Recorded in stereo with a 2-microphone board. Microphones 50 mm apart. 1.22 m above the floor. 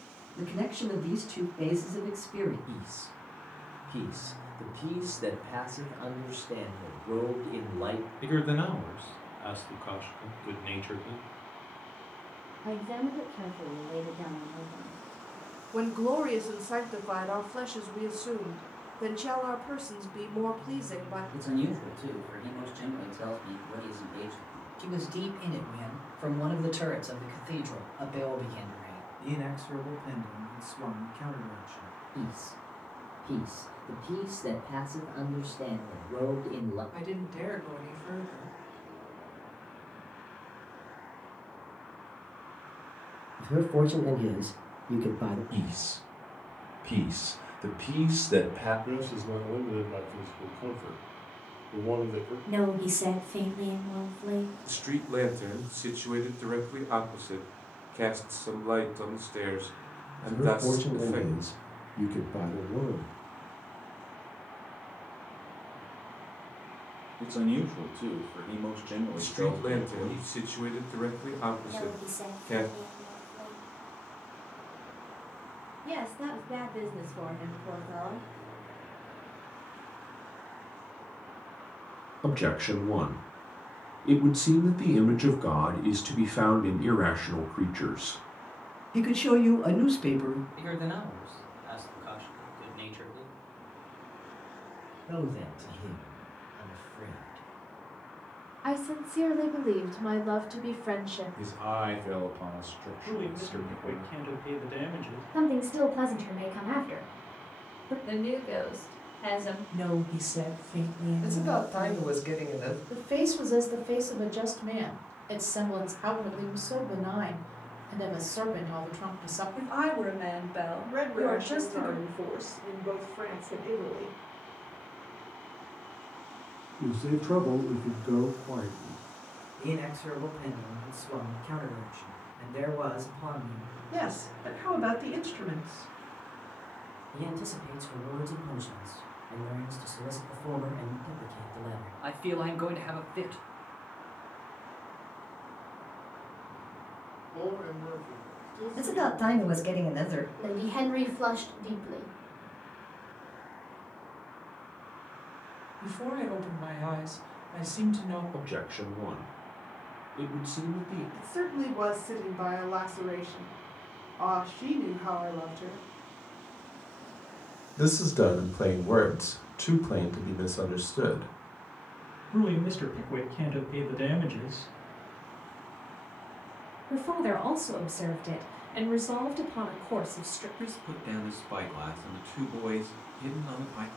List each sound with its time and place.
0.4 s a man speaking: 25° right (ahead or behind), 1.2 m
2.7 s a man speaking: 60° right (ahead or behind), 0.7 m
8.2 s a man speaking: 40° left (ahead or behind), 0.5 m
12.6 s a woman speaking: 70° right (ahead or behind), 0.9 m
15.7 s a woman speaking: 15° right (ahead or behind), 0.6 m
21.3 s a man speaking: 55° right (ahead or behind), 1.6 m
24.8 s a man speaking: 25° right (ahead or behind), 1.4 m
29.2 s a man speaking: 15° right (ahead or behind), 1.6 m
32.1 s a man speaking: 20° right (ahead or behind), 1.9 m
36.9 s a woman speaking: 5° right (ahead or behind), 1.1 m
43.4 s a man speaking: 30° right (ahead or behind), 0.5 m
45.5 s a man speaking: 65° right (ahead or behind), 0.7 m
48.9 s a man speaking: 70° right (ahead or behind), 0.8 m
52.5 s a woman speaking: 55° right (ahead or behind), 1.0 m
54.7 s a man speaking: 55° right (ahead or behind), 0.6 m
60.2 s a man speaking: 55° left (ahead or behind), 0.6 m
67.2 s a man speaking: 40° right (ahead or behind), 0.6 m
69.2 s a man speaking: 50° left (ahead or behind), 0.6 m
71.7 s a woman speaking: 40° right (ahead or behind), 1.6 m
75.8 s a woman speaking: 45° right (ahead or behind), 0.5 m
82.2 s a man speaking: 5° left (ahead or behind), 0.5 m
88.9 s a man speaking: 15° left (ahead or behind), 0.7 m
90.6 s a man speaking: 45° right (ahead or behind), 1.3 m
95.1 s a man speaking: 65° right (ahead or behind), 1.4 m
98.6 s a woman speaking: 10° right (ahead or behind), 1.3 m
101.4 s a man speaking: 60° right (ahead or behind), 0.7 m
103.0 s a man speaking: 45° left (ahead or behind), 0.9 m
105.3 s a woman speaking: 50° right (ahead or behind), 0.8 m
108.0 s a woman speaking: 45° left (ahead or behind), 1.0 m
109.7 s a woman speaking: 20° right (ahead or behind), 1.5 m
111.2 s a woman speaking: 45° left (ahead or behind), 1.2 m
112.9 s a woman speaking: 80° right, 1.1 m
119.5 s a woman speaking: 55° right (ahead or behind), 1.6 m
120.9 s a woman speaking: 65° right (ahead or behind), 1.3 m
126.8 s a man speaking: 25° right (ahead or behind), 2.0 m
129.6 s a man speaking: 65° right (ahead or behind), 2.0 m
133.9 s a woman speaking: 45° right (ahead or behind), 1.3 m
137.1 s a man speaking: 75° right (ahead or behind), 1.4 m
142.0 s a man speaking: 35° right (ahead or behind), 0.6 m
147.3 s a man speaking: 50° left (ahead or behind), 1.0 m
148.8 s a woman speaking: 60° left (ahead or behind), 1.3 m
150.4 s a woman speaking: 45° right (ahead or behind), 2.0 m
155.8 s a woman speaking: centre (ahead or behind), 1.2 m
158.3 s a man speaking: 30° right (ahead or behind), 0.6 m
161.1 s a woman speaking: 70° right (ahead or behind), 0.8 m
167.8 s a man speaking: 65° left (ahead or behind), 0.6 m
172.3 s a man speaking: 55° left (ahead or behind), 1.2 m
176.9 s a woman speaking: 50° right (ahead or behind), 1.5 m
180.6 s a man speaking: 45° right (ahead or behind), 0.8 m